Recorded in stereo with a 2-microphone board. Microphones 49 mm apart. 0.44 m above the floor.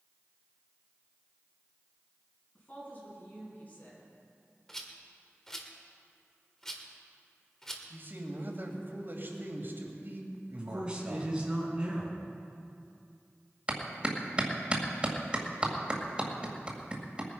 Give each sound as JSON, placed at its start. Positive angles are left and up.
{"t": 2.5, "sound": "a woman speaking", "side_deg": 35, "distance_m": 5.0}
{"t": 4.7, "sound": "a rattle", "side_deg": 10, "distance_m": 1.6}
{"t": 7.9, "sound": "a man speaking", "side_deg": -50, "distance_m": 2.5}
{"t": 10.5, "sound": "a man speaking", "side_deg": -20, "distance_m": 4.0}
{"t": 13.7, "sound": "a clap", "side_deg": -25, "distance_m": 2.0}